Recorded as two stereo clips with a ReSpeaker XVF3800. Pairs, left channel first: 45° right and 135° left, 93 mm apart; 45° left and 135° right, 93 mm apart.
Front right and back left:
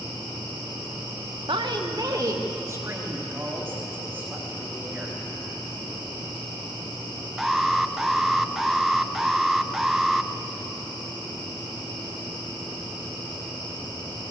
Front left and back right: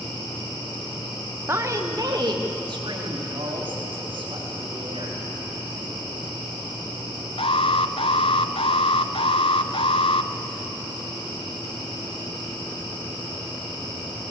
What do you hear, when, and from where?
1.5 s a woman speaking: 160° left, 1.8 m; by 5.2 s 155° right, 7 m
7.4 s an alarm: 50° left, 0.7 m